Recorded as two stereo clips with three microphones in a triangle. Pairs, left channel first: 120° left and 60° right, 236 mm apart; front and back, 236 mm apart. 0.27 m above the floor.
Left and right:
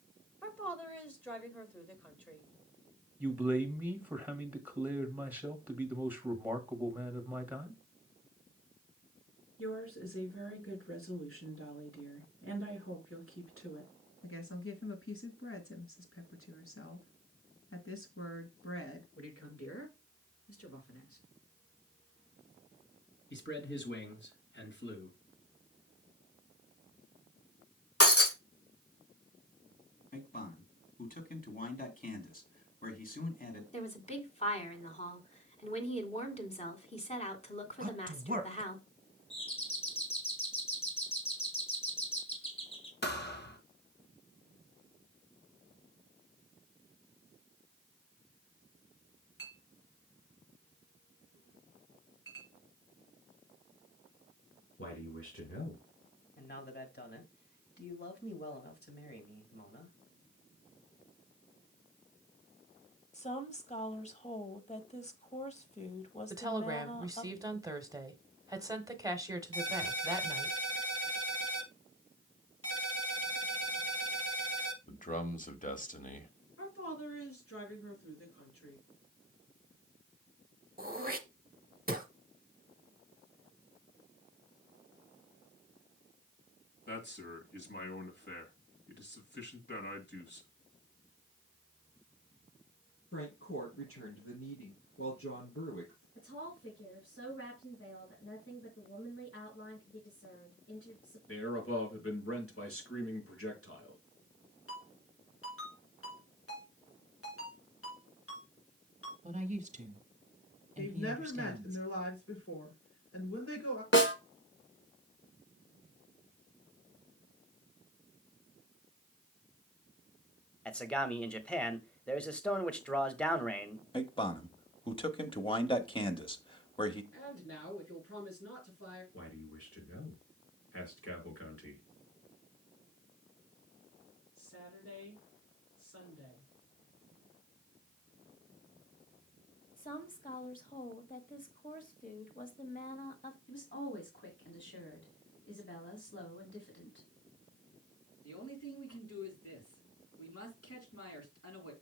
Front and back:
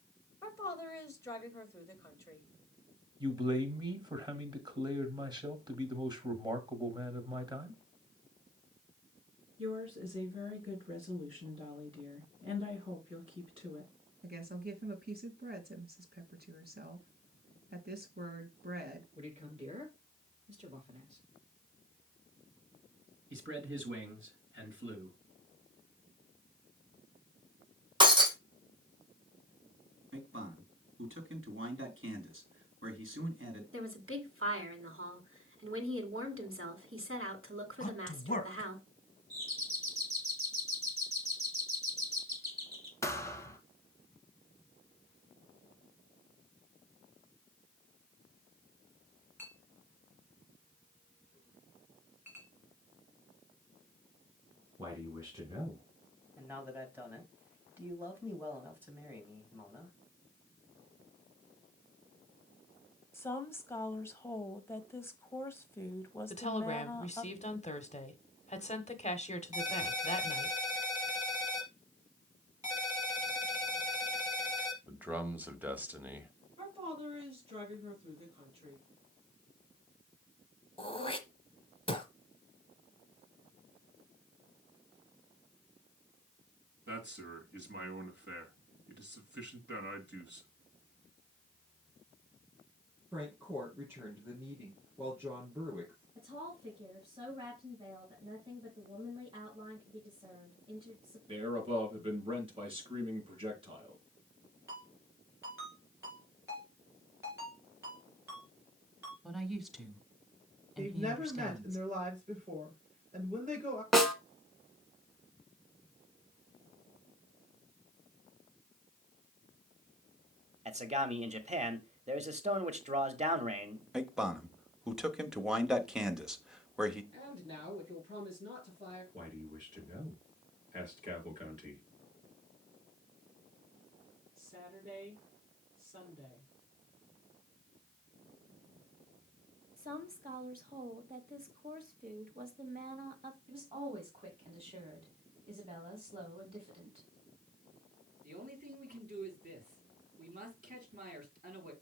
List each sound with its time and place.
0.4 s a woman speaking: 50° left, 1.2 m
3.2 s a man speaking: 135° right, 1.6 m
9.6 s a woman speaking: 115° left, 4 m
14.2 s a woman speaking: 135° left, 2.5 m
19.1 s a man speaking: 120° left, 3.5 m
23.3 s a man speaking: 150° left, 3 m
28.0 s breaking glass: 110° left, 3 m
30.1 s a man speaking: 165° left, 2.5 m
33.7 s a woman speaking: straight behind, 2 m
37.8 s a man speaking: 35° right, 1.2 m
39.3 s a doorbell: 175° left, 2.5 m
43.0 s a thud: 80° left, 1.0 m
49.4 s a clink: 100° left, 3.5 m
54.8 s a man speaking: 105° left, 2.5 m
56.4 s a man speaking: 100° left, 2 m
63.1 s a woman speaking: 75° left, 1.2 m
66.3 s a woman speaking: straight ahead, 1.1 m
69.5 s a ringtone: 105° left, 4 m
74.9 s a man speaking: 100° left, 1.1 m
76.6 s a woman speaking: 115° left, 4.5 m
80.8 s throat clearing: 55° right, 1.0 m
86.9 s a man speaking: 150° left, 1.9 m
93.1 s a woman speaking: 100° left, 5 m
96.2 s a woman speaking: 115° left, 4 m
101.3 s a man speaking: 115° left, 3.5 m
104.7 s a ringtone: 100° left, 4 m
109.2 s a woman speaking: 90° right, 1.1 m
110.8 s a woman speaking: 120° left, 5 m
113.9 s a snare drum: 90° left, 1.2 m
120.7 s a man speaking: 160° right, 1.1 m
123.9 s a man speaking: 95° left, 1.0 m
127.1 s a man speaking: 110° left, 5 m
129.1 s a man speaking: 125° left, 5.5 m
134.3 s a woman speaking: 130° left, 4 m
139.8 s a woman speaking: 150° left, 1.8 m
143.5 s a woman speaking: 120° left, 2 m
148.2 s a man speaking: 125° left, 6 m